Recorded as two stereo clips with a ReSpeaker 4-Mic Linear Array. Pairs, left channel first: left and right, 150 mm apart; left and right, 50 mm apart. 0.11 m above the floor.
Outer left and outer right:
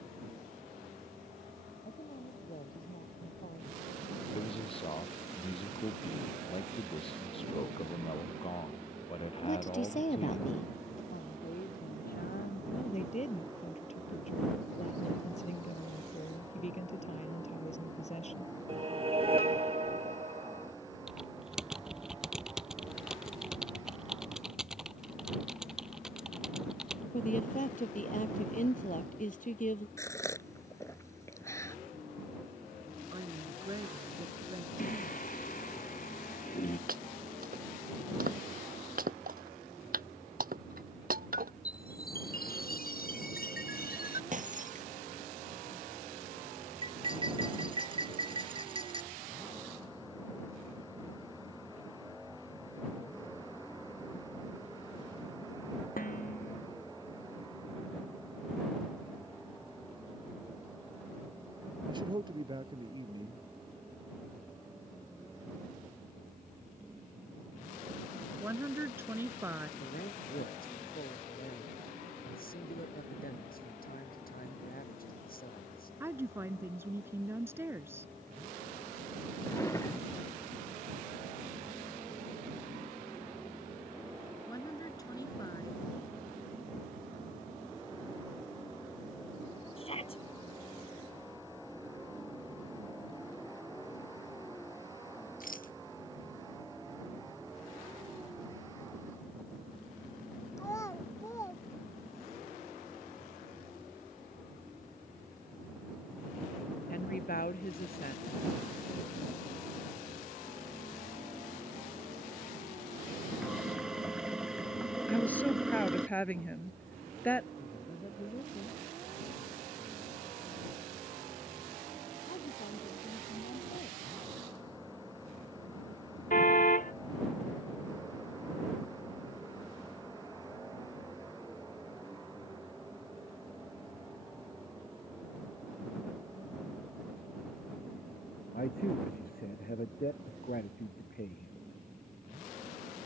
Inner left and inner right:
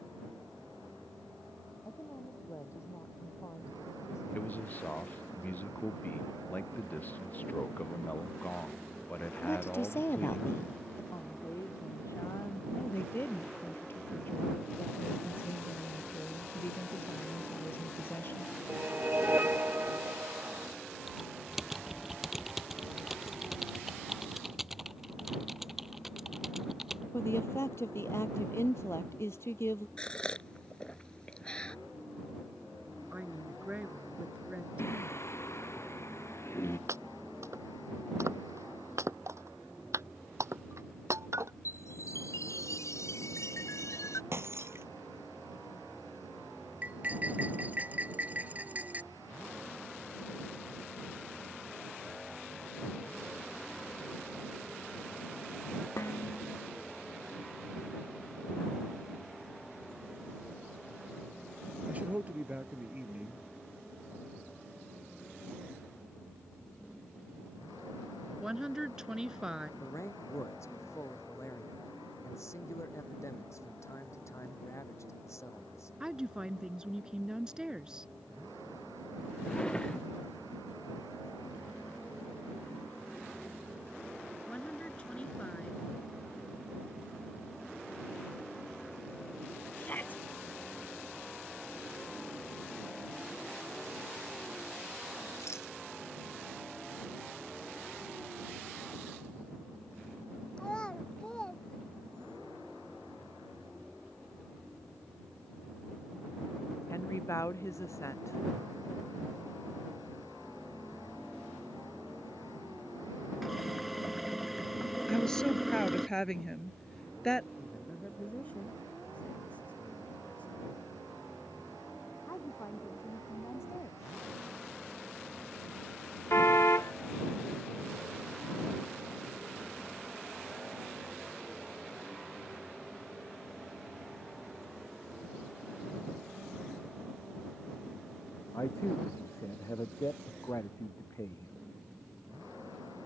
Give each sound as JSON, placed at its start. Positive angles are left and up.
{"t": 1.9, "sound": "a woman speaking", "side_deg": 65}
{"t": 4.3, "sound": "a man speaking", "side_deg": 40}
{"t": 9.4, "sound": "a woman speaking", "side_deg": 55}
{"t": 11.1, "sound": "a woman speaking", "side_deg": 85}
{"t": 12.7, "sound": "a woman speaking", "side_deg": 50}
{"t": 18.7, "sound": "a whoosh", "side_deg": -40}
{"t": 21.1, "sound": "typing on a keyboard", "side_deg": -5}
{"t": 27.1, "sound": "a woman speaking", "side_deg": 60}
{"t": 30.0, "sound": "a gasp", "side_deg": 20}
{"t": 33.1, "sound": "a woman speaking", "side_deg": -30}
{"t": 34.8, "sound": "singing", "side_deg": 60}
{"t": 36.9, "sound": "chopping", "side_deg": -75}
{"t": 41.6, "sound": "a chime", "side_deg": 80}
{"t": 44.3, "sound": "breaking glass", "side_deg": -60}
{"t": 46.8, "sound": "cutlery clinking", "side_deg": -35}
{"t": 56.0, "sound": "dishes clattering", "side_deg": 65}
{"t": 61.9, "sound": "a man speaking", "side_deg": -30}
{"t": 68.4, "sound": "a woman speaking", "side_deg": -15}
{"t": 69.8, "sound": "a man speaking", "side_deg": 75}
{"t": 76.0, "sound": "a woman speaking", "side_deg": -15}
{"t": 79.5, "sound": "a drawer", "side_deg": 20}
{"t": 84.5, "sound": "a woman speaking", "side_deg": 25}
{"t": 89.8, "sound": "a shout", "side_deg": 40}
{"t": 95.4, "sound": "a rattle", "side_deg": 65}
{"t": 100.6, "sound": "a child speaking", "side_deg": 20}
{"t": 106.9, "sound": "a woman speaking", "side_deg": 75}
{"t": 113.4, "sound": "a drill", "side_deg": -5}
{"t": 115.1, "sound": "a woman speaking", "side_deg": 10}
{"t": 117.6, "sound": "a man speaking", "side_deg": 30}
{"t": 122.3, "sound": "a woman speaking", "side_deg": 60}
{"t": 126.3, "sound": "a car horn", "side_deg": 60}
{"t": 138.5, "sound": "a man speaking", "side_deg": 80}